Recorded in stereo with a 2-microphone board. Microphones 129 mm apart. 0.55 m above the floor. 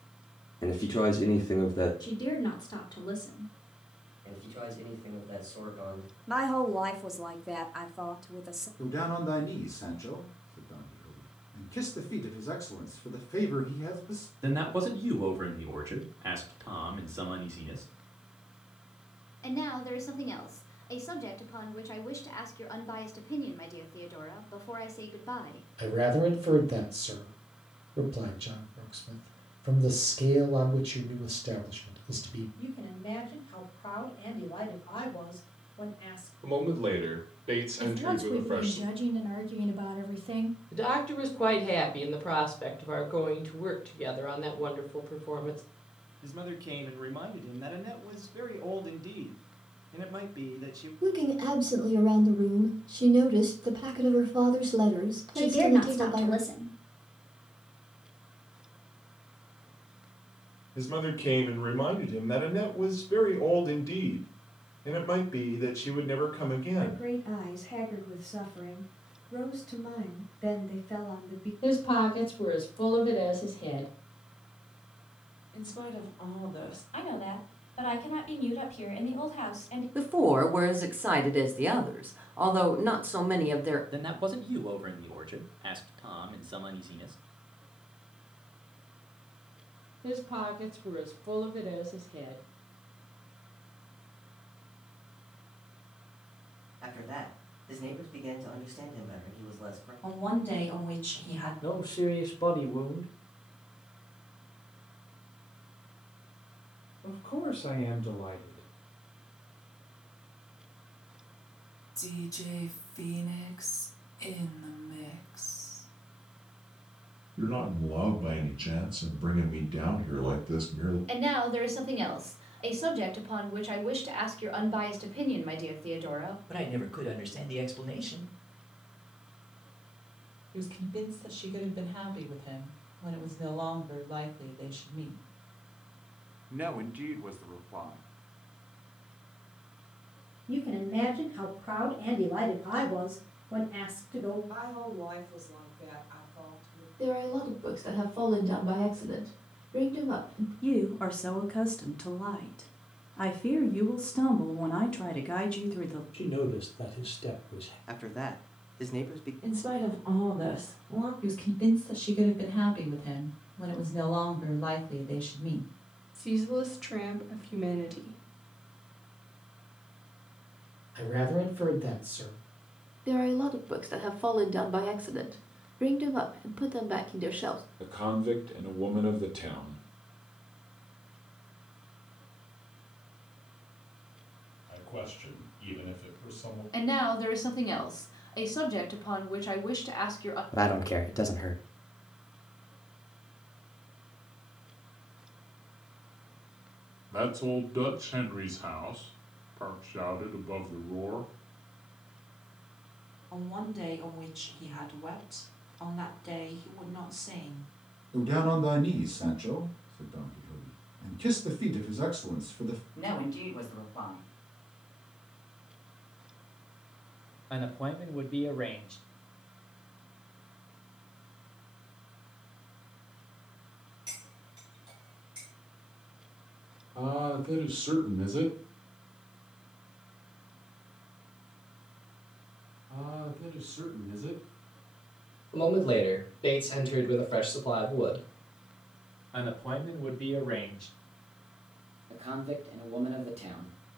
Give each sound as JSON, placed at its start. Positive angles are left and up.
{"t": 0.6, "sound": "a man speaking", "side_deg": 35, "distance_m": 0.7}
{"t": 2.0, "sound": "a woman speaking", "side_deg": 35, "distance_m": 1.5}
{"t": 4.2, "sound": "a man speaking", "side_deg": -35, "distance_m": 2.5}
{"t": 6.3, "sound": "a woman speaking", "side_deg": 0, "distance_m": 0.6}
{"t": 8.8, "sound": "a man speaking", "side_deg": 25, "distance_m": 0.9}
{"t": 14.4, "sound": "a man speaking", "side_deg": -25, "distance_m": 1.3}
{"t": 19.4, "sound": "a woman speaking", "side_deg": 25, "distance_m": 0.8}
{"t": 25.8, "sound": "a man speaking", "side_deg": -45, "distance_m": 1.3}
{"t": 32.6, "sound": "a woman speaking", "side_deg": 40, "distance_m": 1.9}
{"t": 36.4, "sound": "a man speaking", "side_deg": -50, "distance_m": 1.6}
{"t": 37.8, "sound": "a woman speaking", "side_deg": -45, "distance_m": 1.0}
{"t": 40.7, "sound": "a woman speaking", "side_deg": 10, "distance_m": 1.2}
{"t": 46.2, "sound": "a man speaking", "side_deg": -30, "distance_m": 0.9}
{"t": 51.0, "sound": "a woman speaking", "side_deg": -35, "distance_m": 1.2}
{"t": 55.4, "sound": "a woman speaking", "side_deg": 5, "distance_m": 1.5}
{"t": 60.8, "sound": "a man speaking", "side_deg": 25, "distance_m": 2.0}
{"t": 66.8, "sound": "a woman speaking", "side_deg": 5, "distance_m": 3.5}
{"t": 71.6, "sound": "a woman speaking", "side_deg": 45, "distance_m": 1.6}
{"t": 75.5, "sound": "a woman speaking", "side_deg": 35, "distance_m": 2.5}
{"t": 76.9, "sound": "a woman speaking", "side_deg": 65, "distance_m": 2.5}
{"t": 80.0, "sound": "a woman speaking", "side_deg": -15, "distance_m": 0.8}
{"t": 83.9, "sound": "a man speaking", "side_deg": -35, "distance_m": 0.7}
{"t": 90.0, "sound": "a woman speaking", "side_deg": -40, "distance_m": 0.8}
{"t": 96.8, "sound": "a man speaking", "side_deg": -5, "distance_m": 2.5}
{"t": 100.0, "sound": "a woman speaking", "side_deg": 15, "distance_m": 3.0}
{"t": 101.6, "sound": "a man speaking", "side_deg": 35, "distance_m": 1.0}
{"t": 107.0, "sound": "a man speaking", "side_deg": 55, "distance_m": 1.4}
{"t": 112.0, "sound": "a woman speaking", "side_deg": 25, "distance_m": 1.3}
{"t": 117.4, "sound": "a man speaking", "side_deg": -35, "distance_m": 3.5}
{"t": 121.1, "sound": "a woman speaking", "side_deg": -50, "distance_m": 1.5}
{"t": 126.5, "sound": "a man speaking", "side_deg": 0, "distance_m": 1.6}
{"t": 130.5, "sound": "a woman speaking", "side_deg": -40, "distance_m": 1.8}
{"t": 136.5, "sound": "a woman speaking", "side_deg": -10, "distance_m": 0.8}
{"t": 140.5, "sound": "a woman speaking", "side_deg": -15, "distance_m": 2.5}
{"t": 144.5, "sound": "a woman speaking", "side_deg": -30, "distance_m": 3.0}
{"t": 147.0, "sound": "a woman speaking", "side_deg": -30, "distance_m": 2.5}
{"t": 150.6, "sound": "a woman speaking", "side_deg": 10, "distance_m": 0.7}
{"t": 156.1, "sound": "a man speaking", "side_deg": 50, "distance_m": 1.1}
{"t": 157.9, "sound": "a man speaking", "side_deg": 5, "distance_m": 0.6}
{"t": 159.4, "sound": "a woman speaking", "side_deg": -15, "distance_m": 1.7}
{"t": 161.2, "sound": "a woman speaking", "side_deg": 10, "distance_m": 2.5}
{"t": 166.2, "sound": "a woman speaking", "side_deg": 0, "distance_m": 1.0}
{"t": 170.9, "sound": "a man speaking", "side_deg": -15, "distance_m": 3.5}
{"t": 173.1, "sound": "a woman speaking", "side_deg": -10, "distance_m": 0.7}
{"t": 177.8, "sound": "a man speaking", "side_deg": -40, "distance_m": 1.0}
{"t": 184.7, "sound": "a man speaking", "side_deg": 60, "distance_m": 2.5}
{"t": 186.7, "sound": "a woman speaking", "side_deg": 30, "distance_m": 1.1}
{"t": 190.5, "sound": "a man speaking", "side_deg": 30, "distance_m": 0.7}
{"t": 197.1, "sound": "a man speaking", "side_deg": -25, "distance_m": 1.1}
{"t": 203.3, "sound": "a woman speaking", "side_deg": 0, "distance_m": 2.0}
{"t": 208.1, "sound": "a man speaking", "side_deg": -40, "distance_m": 3.0}
{"t": 212.9, "sound": "a woman speaking", "side_deg": 30, "distance_m": 2.5}
{"t": 217.5, "sound": "a man speaking", "side_deg": 0, "distance_m": 0.8}
{"t": 224.1, "sound": "cutlery clinking", "side_deg": -35, "distance_m": 3.0}
{"t": 226.9, "sound": "a man speaking", "side_deg": -40, "distance_m": 1.9}
{"t": 232.9, "sound": "a man speaking", "side_deg": -50, "distance_m": 1.7}
{"t": 235.5, "sound": "a man speaking", "side_deg": 45, "distance_m": 1.6}
{"t": 239.3, "sound": "a man speaking", "side_deg": 5, "distance_m": 3.5}
{"t": 242.1, "sound": "a man speaking", "side_deg": -55, "distance_m": 1.0}